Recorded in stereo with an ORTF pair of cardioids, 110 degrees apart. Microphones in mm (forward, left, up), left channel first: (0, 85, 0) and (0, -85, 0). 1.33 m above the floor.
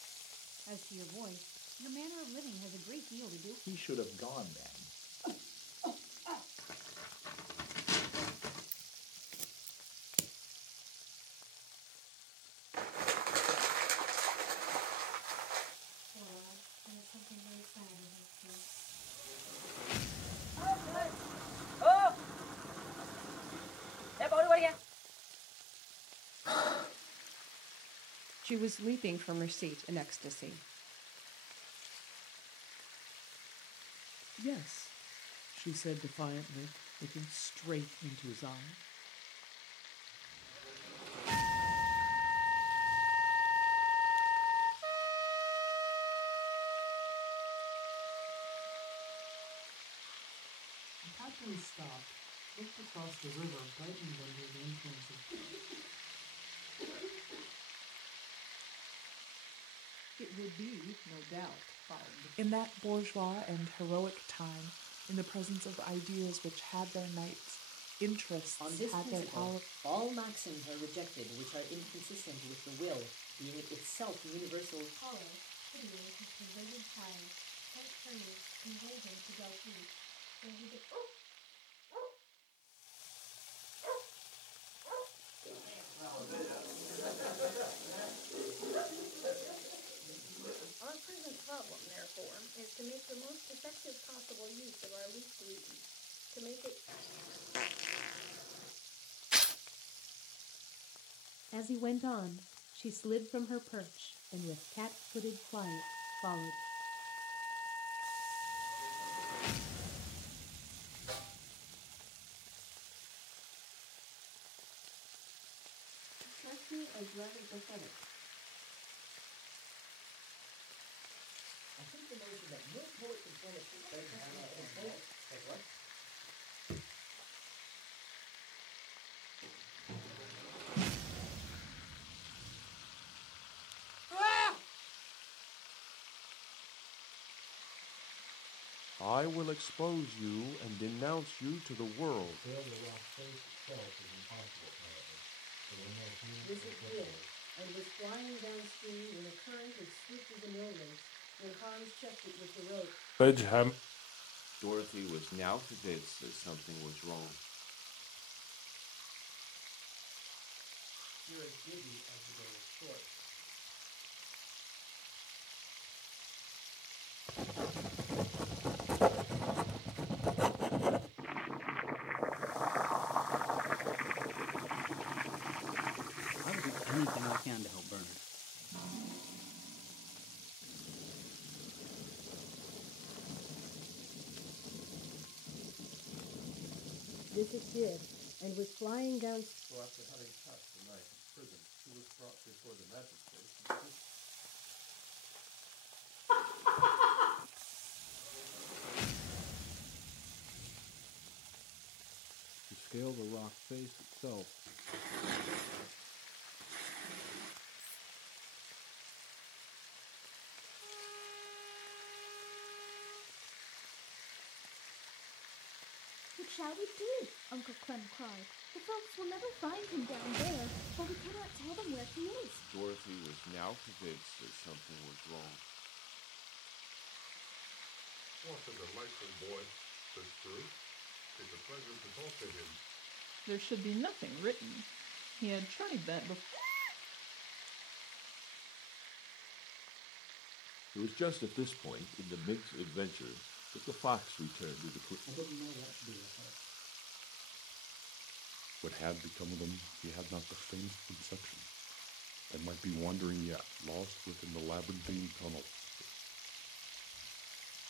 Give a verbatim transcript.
As to your voice, your manner of living has a great deal to do. He should have gone then. She was leaping from her seat in ecstasy. Yes, she said defiantly, looking straight into his eyes. The captain stopped, looked across the river, brightened under the influence of... It would be, no doubt, found. In that bourgeois and heroic time, in the presence of ideas which had their knights, interests On this had their power. All maxims are rejected which are inconsistent with the will, being it itself universal. Apollo, pitying his converted child, sent Hermes to convey him to Delphi, where he did... Oh! Our present problem, therefore, is to make the most effective possible use of our weak reason, to make it... As he went on, she slid from her perch, and with cat-footed quiet followed. It struck me as rather pathetic. I think the notion that no poet can point a street better than a poet. Like what? I will expose you and denounce you to the world. To be able to rock face itself is impossible, apparently. This it did, and was flying downstream in a current as swift as a mill race. When Hans checked it with the rope. Bedham. Dorothy was now convinced that something was wrong. You're as busy as the day is short. I will do anything I can to help Bernard. This it did, and was flying down... So after having passed the night in prison, she was brought before the magistrate. To scale the rock face itself. What shall we do? Uncle Clem cried. The folks will never find him down there, for we cannot tell them where he is. Dorothy was now convinced that something was wrong. What a delightful boy, says Drew. It's a pleasure to talk to him. There should be nothing written. He had tried that before. It was just at this point, in the midst of adventure, that the fox returned to the crypt. I didn't know that to be a fox. What had become of them, he had not the faintest conception. They might be wandering yet, lost within the labyrinthine tunnel.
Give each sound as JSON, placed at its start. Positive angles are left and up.
{"t": 0.7, "sound": "a woman speaking", "azimuth_deg": -45, "distance_m": 0.8}
{"t": 3.7, "sound": "a man speaking", "azimuth_deg": 45, "distance_m": 1.2}
{"t": 5.2, "sound": "a shout", "azimuth_deg": -65, "distance_m": 6.0}
{"t": 6.6, "sound": "tearing paper", "azimuth_deg": 20, "distance_m": 1.5}
{"t": 8.7, "sound": "scissors", "azimuth_deg": -55, "distance_m": 0.6}
{"t": 12.7, "sound": "crushing", "azimuth_deg": -60, "distance_m": 0.7}
{"t": 16.1, "sound": "a woman speaking", "azimuth_deg": -50, "distance_m": 6.0}
{"t": 20.6, "sound": "a shout", "azimuth_deg": 0, "distance_m": 1.0}
{"t": 26.4, "sound": "breathing", "azimuth_deg": 25, "distance_m": 0.8}
{"t": 28.4, "sound": "a woman speaking", "azimuth_deg": -50, "distance_m": 0.7}
{"t": 34.4, "sound": "a woman speaking", "azimuth_deg": 45, "distance_m": 0.7}
{"t": 41.3, "sound": "a flute", "azimuth_deg": -20, "distance_m": 2.5}
{"t": 44.8, "sound": "a trumpet", "azimuth_deg": -20, "distance_m": 0.9}
{"t": 51.0, "sound": "a woman speaking", "azimuth_deg": -15, "distance_m": 3.5}
{"t": 55.3, "sound": "a cough", "azimuth_deg": -10, "distance_m": 2.5}
{"t": 60.2, "sound": "a woman speaking", "azimuth_deg": -55, "distance_m": 1.5}
{"t": 62.4, "sound": "a woman speaking", "azimuth_deg": -60, "distance_m": 0.8}
{"t": 68.6, "sound": "a man speaking", "azimuth_deg": -30, "distance_m": 1.8}
{"t": 75.0, "sound": "a woman speaking", "azimuth_deg": -70, "distance_m": 5.5}
{"t": 80.9, "sound": "a dog barking", "azimuth_deg": -65, "distance_m": 2.5}
{"t": 85.5, "sound": "laughter", "azimuth_deg": -60, "distance_m": 6.0}
{"t": 90.8, "sound": "a woman speaking", "azimuth_deg": 0, "distance_m": 2.5}
{"t": 96.9, "sound": "a bird", "azimuth_deg": 60, "distance_m": 0.8}
{"t": 99.3, "sound": "tearing paper", "azimuth_deg": -5, "distance_m": 0.8}
{"t": 101.5, "sound": "a woman speaking", "azimuth_deg": 35, "distance_m": 0.7}
{"t": 105.6, "sound": "a flute", "azimuth_deg": 10, "distance_m": 2.0}
{"t": 111.1, "sound": "a snare drum", "azimuth_deg": -65, "distance_m": 6.5}
{"t": 116.2, "sound": "a woman speaking", "azimuth_deg": -45, "distance_m": 3.5}
{"t": 121.8, "sound": "a man speaking", "azimuth_deg": -30, "distance_m": 2.5}
{"t": 123.9, "sound": "hammering", "azimuth_deg": -70, "distance_m": 2.5}
{"t": 129.4, "sound": "a rattle", "azimuth_deg": -45, "distance_m": 1.8}
{"t": 130.8, "sound": "a snare drum", "azimuth_deg": -40, "distance_m": 2.5}
{"t": 134.1, "sound": "a scream", "azimuth_deg": 5, "distance_m": 2.0}
{"t": 139.0, "sound": "a man speaking", "azimuth_deg": 30, "distance_m": 0.6}
{"t": 142.2, "sound": "a man speaking", "azimuth_deg": -60, "distance_m": 4.5}
{"t": 146.4, "sound": "a woman speaking", "azimuth_deg": -50, "distance_m": 3.5}
{"t": 153.2, "sound": "hammering", "azimuth_deg": 35, "distance_m": 0.6}
{"t": 154.6, "sound": "a man speaking", "azimuth_deg": 55, "distance_m": 1.0}
{"t": 161.3, "sound": "a man speaking", "azimuth_deg": -65, "distance_m": 3.0}
{"t": 167.3, "sound": "writing", "azimuth_deg": 0, "distance_m": 0.8}
{"t": 171.2, "sound": "boiling", "azimuth_deg": 0, "distance_m": 0.5}
{"t": 176.4, "sound": "a man speaking", "azimuth_deg": 40, "distance_m": 0.7}
{"t": 178.6, "sound": "dripping", "azimuth_deg": -55, "distance_m": 1.0}
{"t": 180.6, "sound": "snoring", "azimuth_deg": 60, "distance_m": 1.1}
{"t": 187.3, "sound": "a woman speaking", "azimuth_deg": 45, "distance_m": 0.6}
{"t": 189.7, "sound": "a man speaking", "azimuth_deg": -45, "distance_m": 4.0}
{"t": 193.7, "sound": "a clap", "azimuth_deg": -15, "distance_m": 1.8}
{"t": 196.3, "sound": "laughter", "azimuth_deg": 50, "distance_m": 0.5}
{"t": 202.7, "sound": "a man speaking", "azimuth_deg": 50, "distance_m": 0.5}
{"t": 204.7, "sound": "tearing paper", "azimuth_deg": -70, "distance_m": 1.1}
{"t": 207.8, "sound": "cutlery clinking", "azimuth_deg": -15, "distance_m": 3.5}
{"t": 210.8, "sound": "a trumpet", "azimuth_deg": -60, "distance_m": 2.0}
{"t": 216.4, "sound": "a woman speaking", "azimuth_deg": 10, "distance_m": 0.8}
{"t": 222.7, "sound": "a man speaking", "azimuth_deg": 50, "distance_m": 0.5}
{"t": 228.4, "sound": "a man speaking", "azimuth_deg": -15, "distance_m": 3.5}
{"t": 233.5, "sound": "a woman speaking", "azimuth_deg": -55, "distance_m": 0.6}
{"t": 236.5, "sound": "a baby crying", "azimuth_deg": -65, "distance_m": 1.0}
{"t": 240.9, "sound": "a man speaking", "azimuth_deg": 25, "distance_m": 0.8}
{"t": 245.3, "sound": "a man speaking", "azimuth_deg": -55, "distance_m": 1.8}
{"t": 248.8, "sound": "a man speaking", "azimuth_deg": -55, "distance_m": 0.6}
{"t": 255.0, "sound": "knocking", "azimuth_deg": 5, "distance_m": 1.8}